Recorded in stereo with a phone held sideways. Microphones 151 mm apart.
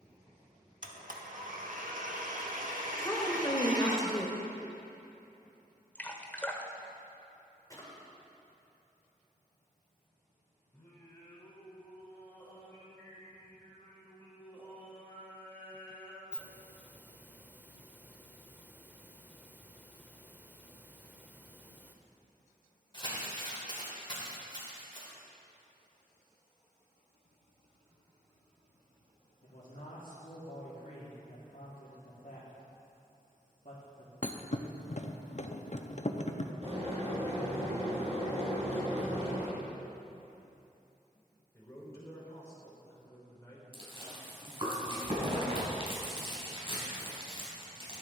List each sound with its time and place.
0.8 s a blender: 60° right (ahead or behind), 1.0 m
3.0 s a woman speaking: 20° left (ahead or behind), 1.5 m
6.0 s dripping: 10° left (ahead or behind), 0.8 m
7.7 s a drawer: 25° left (ahead or behind), 2.0 m
10.7 s singing: 15° left (ahead or behind), 2.5 m
16.3 s a hiss: 10° right (ahead or behind), 0.7 m
22.9 s crumpling: 30° left (ahead or behind), 3 m
29.4 s a man speaking: 60° left (ahead or behind), 2.0 m
34.2 s a thud: 50° left (ahead or behind), 0.6 m
36.6 s boiling: 50° right (ahead or behind), 3 m
41.5 s a man speaking: 20° left (ahead or behind), 4 m
43.7 s chewing: 35° right (ahead or behind), 3 m